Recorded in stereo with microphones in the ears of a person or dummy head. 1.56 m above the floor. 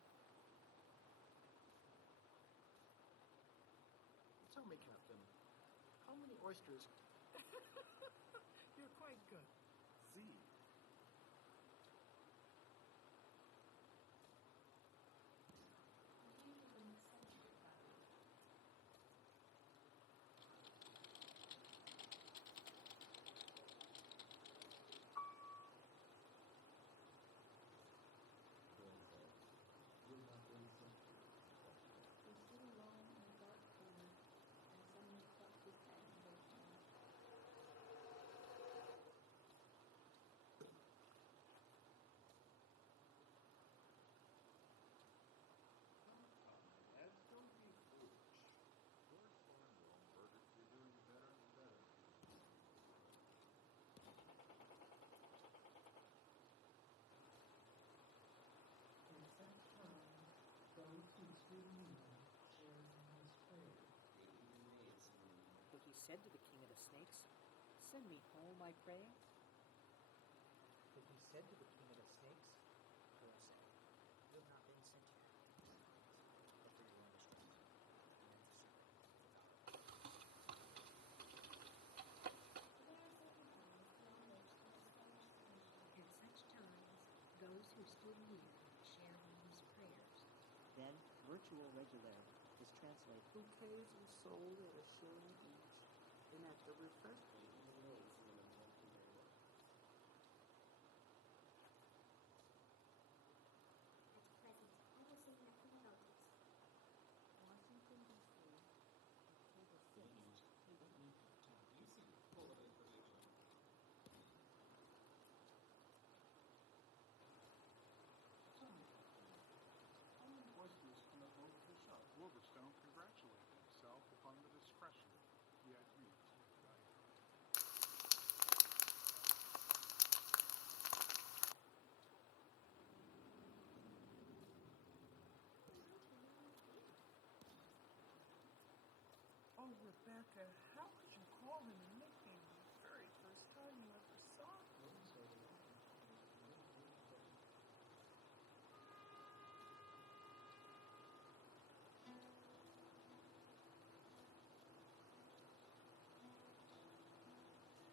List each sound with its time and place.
4.4 s a man speaking: 85° left, 1.1 m
7.0 s a giggle: 15° left (ahead or behind), 0.7 m
10.0 s a man speaking: 20° right (ahead or behind), 1.0 m
16.2 s a woman speaking: 30° right (ahead or behind), 9 m
20.4 s typing on a keyboard: 50° left (ahead or behind), 1.7 m
25.2 s a piano: 10° left (ahead or behind), 1.3 m
28.7 s a man speaking: 15° right (ahead or behind), 7.5 m
32.2 s a woman speaking: centre (ahead or behind), 4.5 m
36.9 s a whoosh: 85° left, 5.5 m
40.6 s a splash: 80° right, 7.5 m
46.1 s a man speaking: 85° left, 4.5 m
49.1 s a man speaking: 65° right (ahead or behind), 1.1 m
50.5 s a man speaking: 20° right (ahead or behind), 4.5 m
54.0 s a gunshot: 35° left (ahead or behind), 1.6 m
59.1 s a woman speaking: 15° right (ahead or behind), 8 m
64.1 s a man speaking: 70° right (ahead or behind), 7.5 m
65.7 s a man speaking: 20° left (ahead or behind), 0.9 m
71.0 s a man speaking: 45° right (ahead or behind), 1.5 m
73.1 s a man speaking: 60° right (ahead or behind), 1.5 m
79.7 s a bird: 55° right (ahead or behind), 0.9 m
82.8 s a woman speaking: 40° left (ahead or behind), 8 m
86.0 s a woman speaking: 60° left (ahead or behind), 5 m
90.8 s a man speaking: 55° right (ahead or behind), 0.5 m
93.3 s a woman speaking: 25° right (ahead or behind), 1.2 m
97.3 s a man speaking: 35° right (ahead or behind), 7 m
104.1 s a woman speaking: 55° left (ahead or behind), 5.5 m
107.4 s a woman speaking: 40° right (ahead or behind), 0.6 m
110.0 s a man speaking: 40° right (ahead or behind), 5.5 m
111.7 s a man speaking: 40° right (ahead or behind), 4.5 m
118.5 s a man speaking: 35° right (ahead or behind), 3 m
122.1 s a man speaking: 5° right (ahead or behind), 0.6 m
127.5 s frying: 85° left, 0.5 m
132.6 s a sliding door: 45° left (ahead or behind), 4.5 m
135.5 s a woman speaking: 70° left (ahead or behind), 4.5 m
139.6 s a woman speaking: 10° right (ahead or behind), 1.9 m
144.8 s a man speaking: 25° right (ahead or behind), 6 m
148.7 s a trumpet: centre (ahead or behind), 6 m
152.0 s a guitar: centre (ahead or behind), 3 m